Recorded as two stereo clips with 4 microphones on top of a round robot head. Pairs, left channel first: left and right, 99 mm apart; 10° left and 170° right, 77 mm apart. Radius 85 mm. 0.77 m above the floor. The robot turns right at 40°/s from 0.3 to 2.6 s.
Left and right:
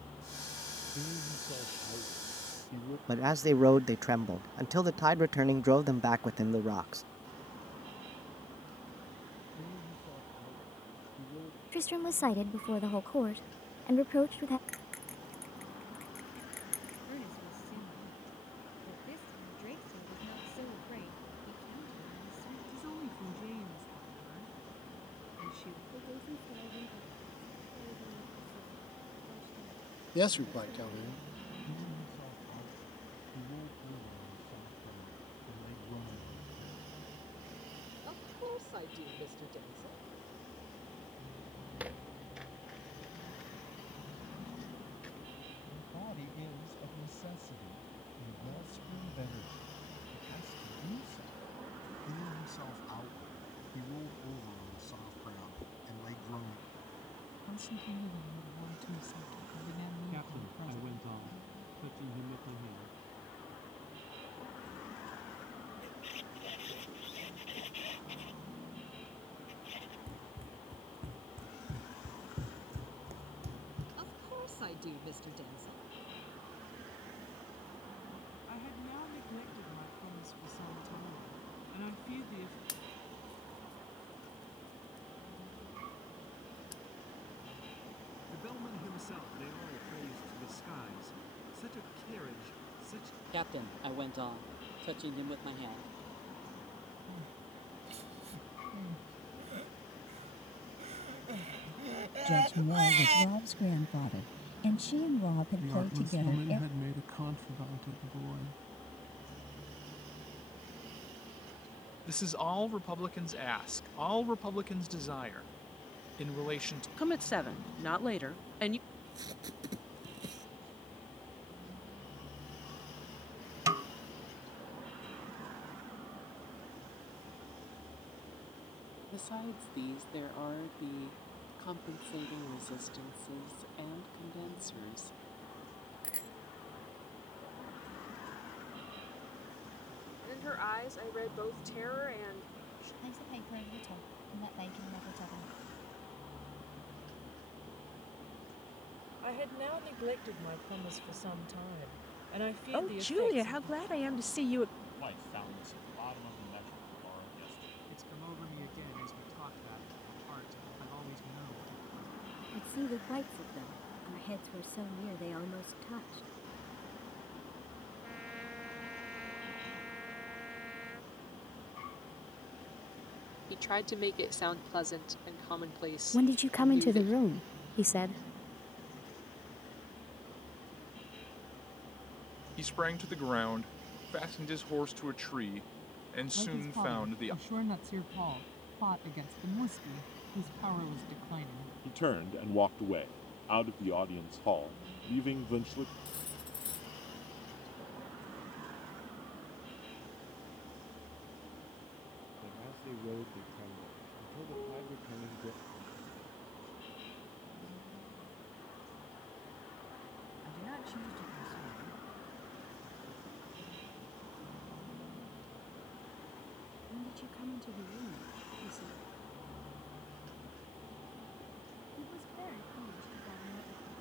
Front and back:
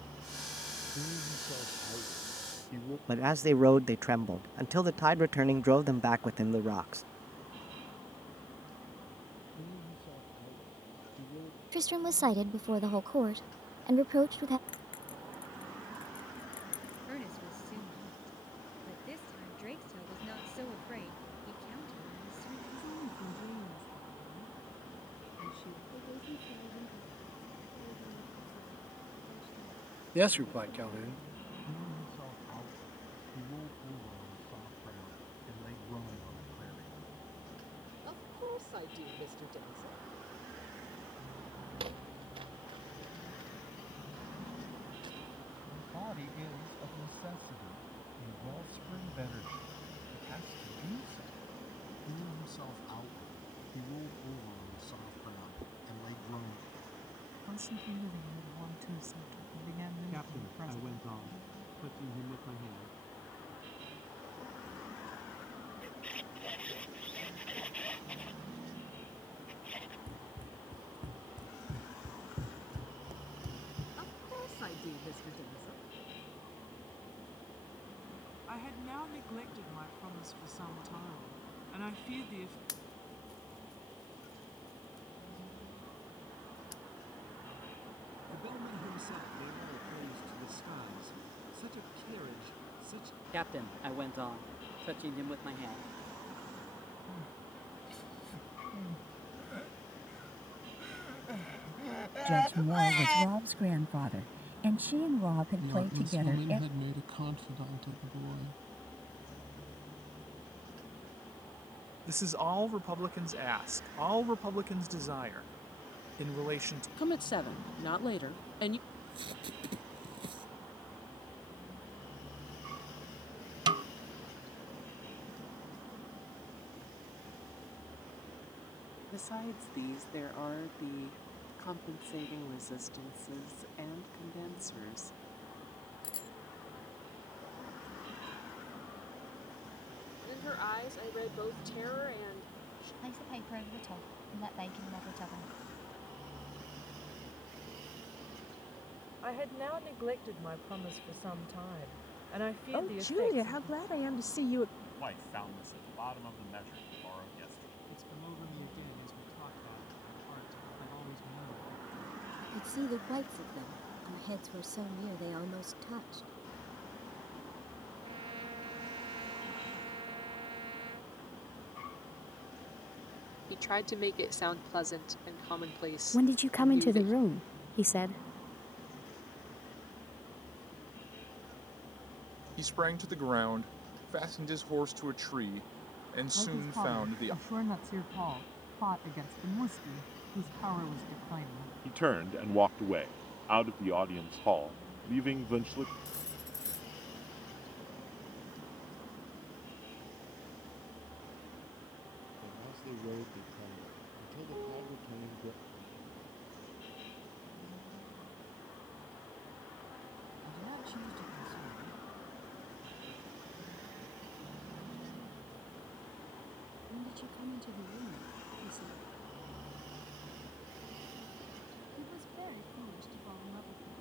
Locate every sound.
0.9 s a man speaking: 15° left; by 3.0 s 85° left
3.1 s a man speaking: 130° right
9.6 s a man speaking: 25° left
11.7 s a woman speaking: 155° left
14.7 s a bell: straight ahead
17.1 s a woman speaking: 90° left
22.7 s a woman speaking: 5° right
25.9 s a woman speaking: 20° right
30.1 s a man speaking: 125° left
31.7 s a man speaking: 80° left
38.0 s a woman speaking: 140° right
41.2 s footsteps: 160° right; by 46.7 s 165° left
45.7 s a man speaking: 115° left
52.1 s a man speaking: 35° left
55.6 s knocking: 160° left
57.4 s a woman speaking: 130° left
60.1 s a man speaking: 90° right
65.8 s a squeak: 85° left
70.1 s running footsteps: 130° right; by 73.9 s 115° right
74.0 s a woman speaking: 60° right
78.5 s a woman speaking: 105° left
82.7 s a pop: 45° left
88.3 s a man speaking: straight behind
93.3 s a man speaking: 105° right
97.1 s crying: 75° right
102.2 s a woman speaking: 120° left
105.6 s a woman speaking: 160° right
112.1 s a man speaking: 170° left
117.0 s a woman speaking: 10° left
118.9 s tape being pulled: 145° right
123.7 s a snare drum: 150° right
129.1 s a woman speaking: 55° left
136.0 s a bicycle bell: 10° right
140.2 s a woman speaking: 30° left
143.0 s a woman speaking: 85° left
149.2 s a woman speaking: 100° right
152.7 s a woman speaking: straight ahead
154.8 s a man speaking: 70° left
157.9 s a man speaking: 35° right
162.4 s a woman speaking: 165° left
168.0 s a trumpet: 170° right
173.5 s a woman speaking: 45° left
176.1 s a woman speaking: 40° left
182.6 s a man speaking: 170° left
186.3 s a woman speaking: 110° right
191.8 s a man speaking: 115° left
196.1 s cutlery clinking: 50° left
202.4 s a man speaking: 160° right
204.5 s a piano: 160° left
210.4 s a man speaking: straight behind
216.9 s a woman speaking: 175° right
222.0 s a woman speaking: 160° left